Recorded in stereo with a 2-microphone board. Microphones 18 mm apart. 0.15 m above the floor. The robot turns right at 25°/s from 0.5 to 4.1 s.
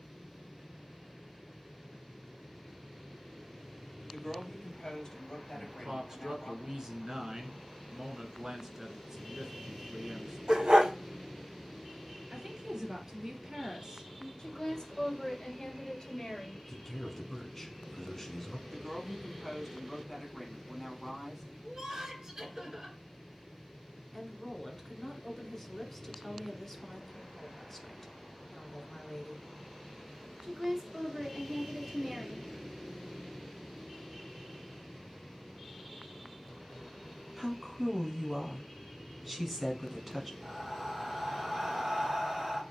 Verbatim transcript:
The girl who composed and wrote that agreement. Pop struck a wheezing nine. Mona glanced at it significantly and said, I think he is about to leave Paris. She glanced over it and handed it to Mary. Take care of the birch, for though she is up. The girl who composed and wrote that agreement will now rise. What? And Roland could not open his lips to tell me of this when I came home last night. Oh, my lady. She glanced over it and handed it to Mary. How cruel you are, she said with a touch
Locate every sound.
4.1 s a woman speaking: 45° left (ahead or behind), 2.5 m
5.5 s a man speaking: 35° right (ahead or behind), 1.3 m
10.5 s a dog barking: 60° right (ahead or behind), 0.9 m
12.3 s a woman speaking: 40° right (ahead or behind), 2.5 m
14.4 s a woman speaking: 45° left (ahead or behind), 2 m
16.7 s a man speaking: 20° left (ahead or behind), 1.1 m
18.7 s a woman speaking: 5° left (ahead or behind), 1.0 m
21.6 s laughter: 35° right (ahead or behind), 2.5 m
24.1 s a woman speaking: 20° left (ahead or behind), 1.2 m
30.4 s a woman speaking: 30° right (ahead or behind), 2.5 m
37.4 s a woman speaking: 5° left (ahead or behind), 1.5 m
40.4 s breathing: 25° right (ahead or behind), 2 m